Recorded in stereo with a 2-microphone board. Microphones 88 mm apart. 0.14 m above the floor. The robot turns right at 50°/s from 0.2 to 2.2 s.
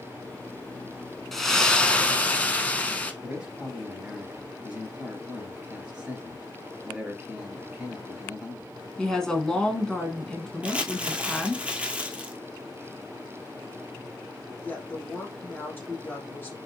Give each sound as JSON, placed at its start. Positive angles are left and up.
{"t": 1.3, "sound": "a splash", "side_deg": 5, "distance_m": 0.7}
{"t": 3.2, "sound": "a man speaking", "side_deg": -15, "distance_m": 3.0}
{"t": 9.0, "sound": "a woman speaking", "side_deg": 10, "distance_m": 1.1}
{"t": 10.6, "sound": "crumpling", "side_deg": -15, "distance_m": 0.7}
{"t": 14.6, "sound": "a woman speaking", "side_deg": 25, "distance_m": 1.6}